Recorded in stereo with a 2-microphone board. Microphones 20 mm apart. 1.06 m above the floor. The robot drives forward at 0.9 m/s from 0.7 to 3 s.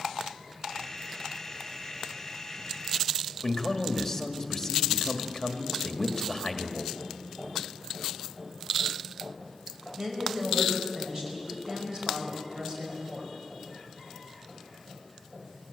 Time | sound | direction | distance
3.4 | a man speaking | 20° left (ahead or behind) | 1.9 m
10.0 | a woman speaking | 35° right (ahead or behind) | 5 m